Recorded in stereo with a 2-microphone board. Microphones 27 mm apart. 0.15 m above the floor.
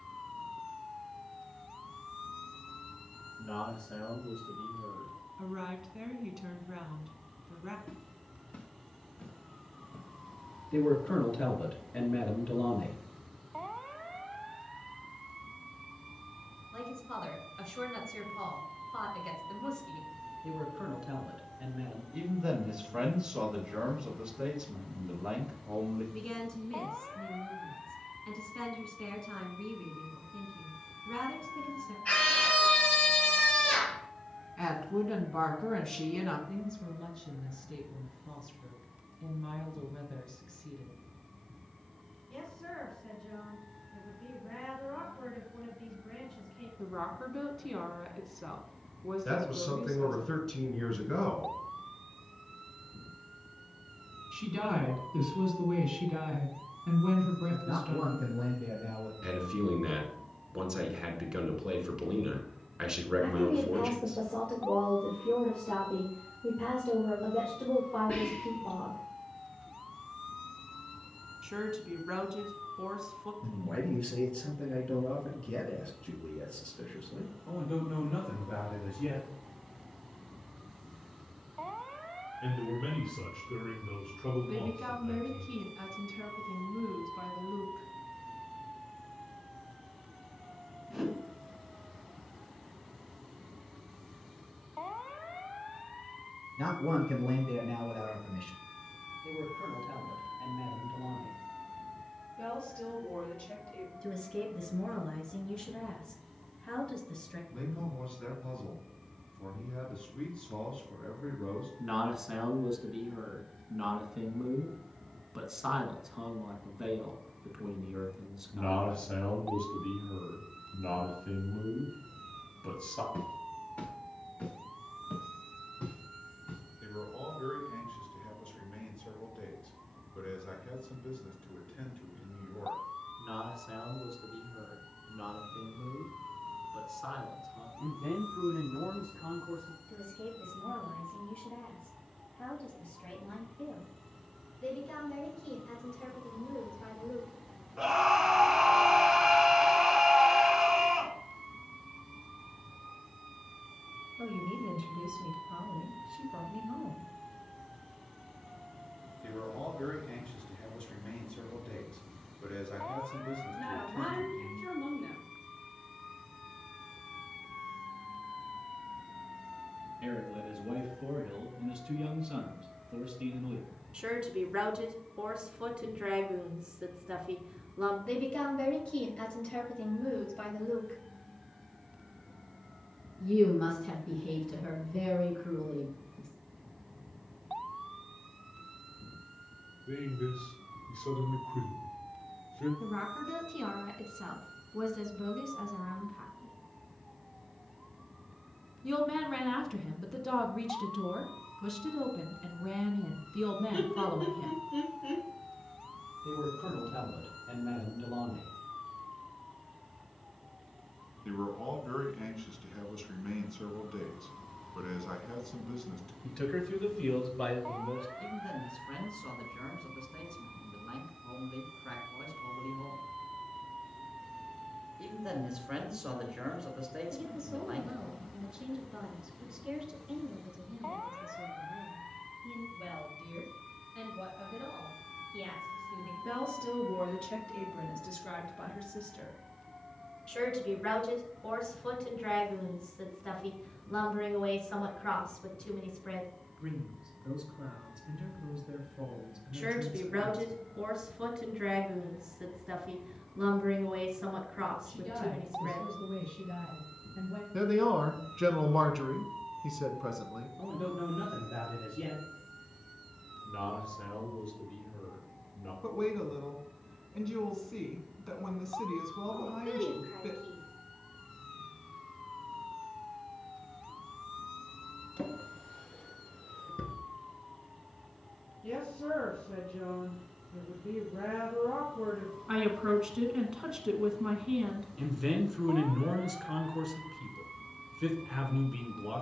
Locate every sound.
3.4 s a man speaking: 40° left (ahead or behind), 1.4 m
5.4 s a woman speaking: 10° right (ahead or behind), 1.1 m
7.9 s footsteps: 45° left (ahead or behind), 1.3 m; by 10.1 s 85° left, 3 m
10.7 s a man speaking: 50° left (ahead or behind), 2.5 m
16.7 s a woman speaking: 30° left (ahead or behind), 2 m
20.4 s a man speaking: 25° right (ahead or behind), 1.9 m
22.1 s a man speaking: 30° right (ahead or behind), 1.4 m
26.1 s a woman speaking: 30° left (ahead or behind), 1.8 m
32.0 s a scream: 60° left (ahead or behind), 3 m
34.6 s a woman speaking: 25° left (ahead or behind), 1.2 m
36.5 s a woman speaking: 25° left (ahead or behind), 2 m
42.3 s a woman speaking: 25° left (ahead or behind), 2.0 m
46.8 s a woman speaking: 10° left (ahead or behind), 1.3 m
49.2 s a man speaking: 20° left (ahead or behind), 1.9 m
54.3 s a woman speaking: 25° right (ahead or behind), 1.6 m
57.6 s a man speaking: 50° left (ahead or behind), 1.9 m
59.2 s a man speaking: 25° right (ahead or behind), 1.3 m
63.2 s a woman speaking: 55° left (ahead or behind), 2.5 m
68.1 s whispering: 65° left (ahead or behind), 3.5 m
71.4 s a woman speaking: 25° right (ahead or behind), 1.1 m
73.4 s a man speaking: 45° left (ahead or behind), 3.5 m
77.5 s a man speaking: 65° left (ahead or behind), 2.5 m
82.4 s a man speaking: 35° left (ahead or behind), 2 m
84.5 s a woman speaking: 20° left (ahead or behind), 1.7 m
90.9 s a whoosh: 5° left (ahead or behind), 1.8 m
96.6 s a man speaking: 40° left (ahead or behind), 2.5 m
99.2 s a man speaking: 45° left (ahead or behind), 3 m
102.4 s a woman speaking: 55° left (ahead or behind), 3.5 m
104.0 s a woman speaking: 35° left (ahead or behind), 2.5 m
107.5 s a man speaking: 45° left (ahead or behind), 2.5 m
111.8 s a man speaking: 15° right (ahead or behind), 1.2 m
118.5 s a man speaking: 45° left (ahead or behind), 3 m
123.1 s footsteps: 70° left (ahead or behind), 1.7 m; by 126.6 s 60° left (ahead or behind), 3.5 m
126.8 s a man speaking: 50° left (ahead or behind), 2.5 m
133.2 s a man speaking: 15° left (ahead or behind), 1.4 m
137.8 s a man speaking: 65° left (ahead or behind), 3.5 m
139.9 s a woman speaking: 65° left (ahead or behind), 3 m
144.6 s a woman speaking: 55° left (ahead or behind), 2.5 m
147.8 s a scream: 20° right (ahead or behind), 1.1 m
154.2 s a woman speaking: 35° right (ahead or behind), 1.3 m
159.2 s a man speaking: 40° left (ahead or behind), 2.5 m
163.6 s a woman speaking: 45° left (ahead or behind), 2.5 m
170.0 s a man speaking: 35° right (ahead or behind), 1.2 m
173.9 s a woman speaking: 40° right (ahead or behind), 1.4 m
178.1 s a woman speaking: 50° left (ahead or behind), 3 m
183.2 s a woman speaking: 35° left (ahead or behind), 1.4 m
189.9 s a man speaking: 55° left (ahead or behind), 2 m
192.8 s a woman speaking: 20° left (ahead or behind), 1.3 m
198.8 s a woman speaking: 15° left (ahead or behind), 1.2 m
203.7 s laughter: 45° left (ahead or behind), 2 m
206.2 s a man speaking: 65° left (ahead or behind), 4 m
211.2 s a man speaking: 15° left (ahead or behind), 1.1 m
216.2 s a man speaking: 35° left (ahead or behind), 1.9 m
218.2 s a man speaking: 40° left (ahead or behind), 1.5 m
225.0 s a man speaking: 30° right (ahead or behind), 1.7 m
227.1 s a woman speaking: 30° right (ahead or behind), 1.9 m
232.7 s a woman speaking: 30° left (ahead or behind), 1.7 m
236.2 s a woman speaking: 55° left (ahead or behind), 2 m
240.3 s a woman speaking: 40° left (ahead or behind), 2.0 m
246.6 s a man speaking: 40° right (ahead or behind), 1.9 m
249.5 s a woman speaking: 25° right (ahead or behind), 2 m
254.8 s a woman speaking: 40° left (ahead or behind), 3 m
257.5 s a man speaking: centre (ahead or behind), 1.0 m
260.6 s a man speaking: 45° left (ahead or behind), 1.5 m
263.4 s a man speaking: 45° left (ahead or behind), 2 m
265.8 s a woman speaking: 20° left (ahead or behind), 1.0 m
269.3 s a woman speaking: 35° left (ahead or behind), 2.0 m
275.2 s a drawer: 50° left (ahead or behind), 1.1 m
278.6 s a woman speaking: 50° left (ahead or behind), 3.5 m
282.5 s a woman speaking: 20° right (ahead or behind), 1.0 m
285.0 s a man speaking: centre (ahead or behind), 1.4 m